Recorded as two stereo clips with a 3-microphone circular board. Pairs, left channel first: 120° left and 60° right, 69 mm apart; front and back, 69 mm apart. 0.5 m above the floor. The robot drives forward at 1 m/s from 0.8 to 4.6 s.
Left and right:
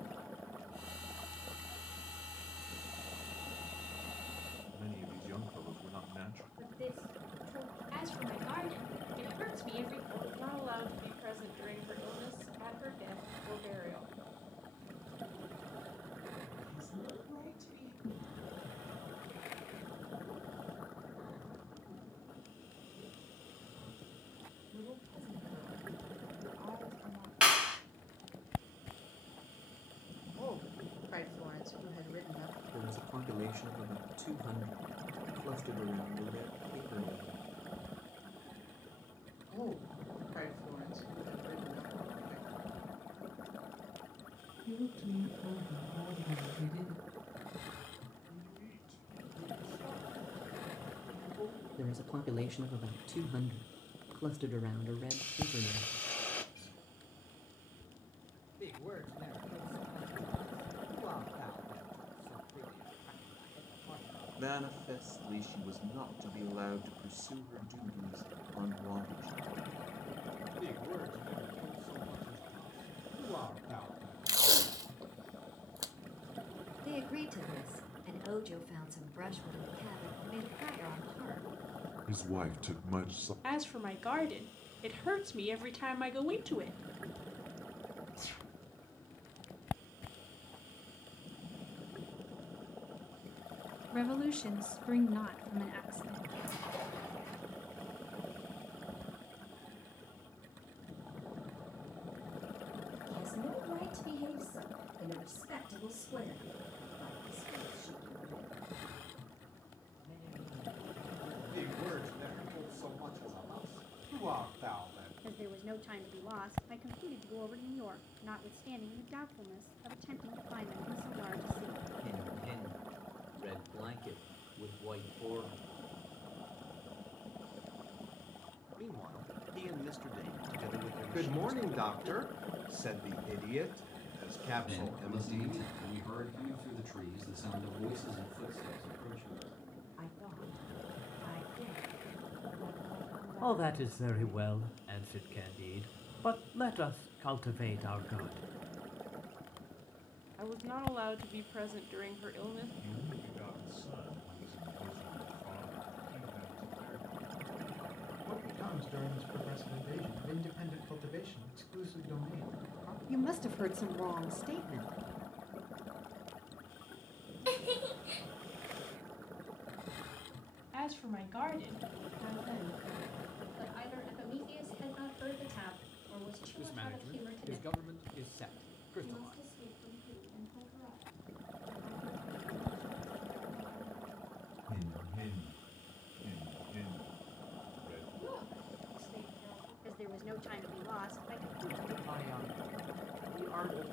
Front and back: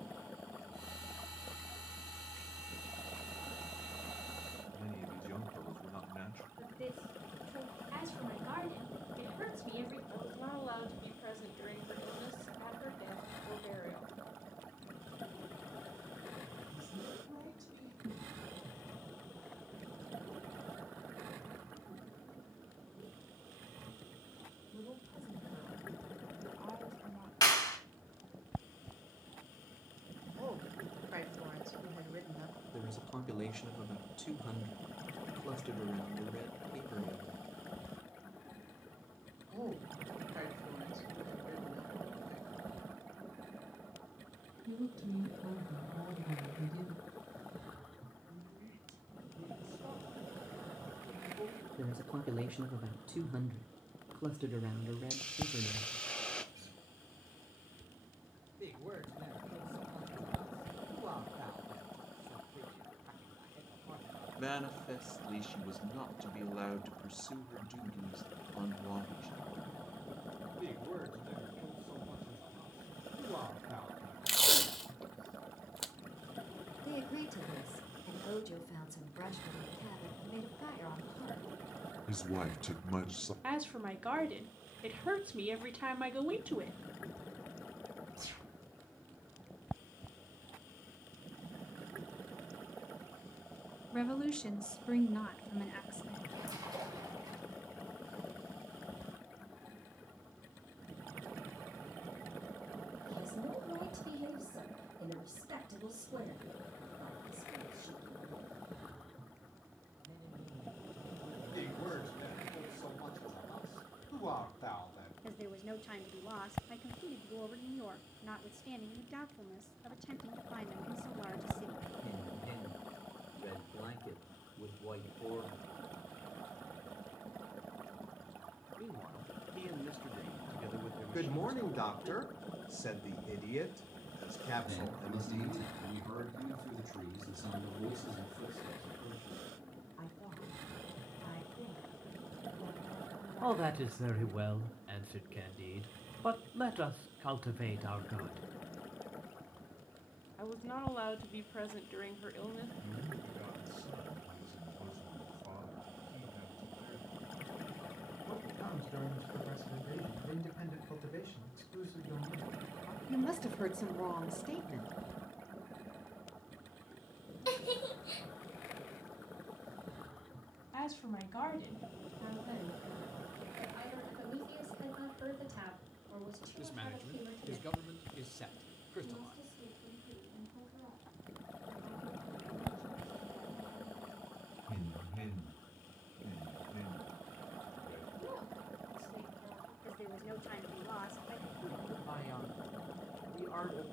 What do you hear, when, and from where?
4.8 s a man speaking: 40° right, 0.9 m
6.6 s a woman speaking: 125° right, 1.2 m
7.9 s a woman speaking: 140° right, 2.5 m
10.1 s a woman speaking: 10° right, 2 m
16.6 s a woman speaking: 155° left, 4 m
18.0 s a thud: 125° left, 1.3 m
24.7 s a woman speaking: 100° right, 1.6 m
27.4 s a clap: 15° left, 2.5 m
30.3 s a woman speaking: 145° left, 1.3 m
32.7 s a man speaking: 85° right, 1.1 m
39.5 s a woman speaking: 150° left, 2.5 m
44.7 s a woman speaking: 175° left, 3.5 m
48.3 s a woman speaking: 165° right, 2.5 m
51.8 s a man speaking: 145° right, 0.8 m
55.1 s a hiss: 65° left, 0.8 m
56.5 s a guitar: 150° left, 3 m
58.6 s a man speaking: 155° left, 1.1 m
64.4 s a woman speaking: 85° right, 1.1 m
70.6 s a man speaking: 170° right, 1.3 m
74.3 s tape being pulled: 90° right, 0.6 m
76.8 s a woman speaking: 15° left, 1.5 m
82.1 s a man speaking: 70° right, 0.7 m
83.4 s a woman speaking: 135° right, 1.0 m
88.2 s a gunshot: 165° left, 3 m
93.9 s a woman speaking: 65° left, 0.7 m
96.3 s a splash: 175° left, 5 m
103.0 s a woman speaking: 170° left, 6 m
110.0 s a man speaking: straight behind, 4.5 m
111.5 s a man speaking: 20° right, 2.5 m
115.2 s a woman speaking: 70° right, 0.7 m
122.0 s a man speaking: 20° left, 1.6 m
128.8 s a man speaking: 150° right, 0.7 m
131.1 s a man speaking: straight ahead, 1.4 m
134.6 s a man speaking: 175° right, 6 m
140.0 s a woman speaking: 15° left, 1.8 m
143.4 s a man speaking: 135° left, 0.7 m
150.4 s a woman speaking: 35° right, 0.8 m
152.8 s a man speaking: straight behind, 3.5 m
158.3 s a man speaking: 35° left, 2 m
163.1 s a woman speaking: 60° left, 0.8 m
167.4 s a giggle: 5° right, 2.0 m
170.7 s a woman speaking: 10° left, 3 m
172.2 s a woman speaking: 160° left, 4 m
173.6 s a woman speaking: 165° right, 3 m
176.6 s a man speaking: 80° left, 0.9 m
179.0 s a woman speaking: straight behind, 6 m
184.7 s a man speaking: 80° right, 1.7 m
186.2 s a man speaking: 5° left, 2.5 m
188.1 s a woman speaking: 170° right, 2.5 m
189.8 s a woman speaking: 45° left, 1.1 m
192.1 s a man speaking: 20° right, 1.6 m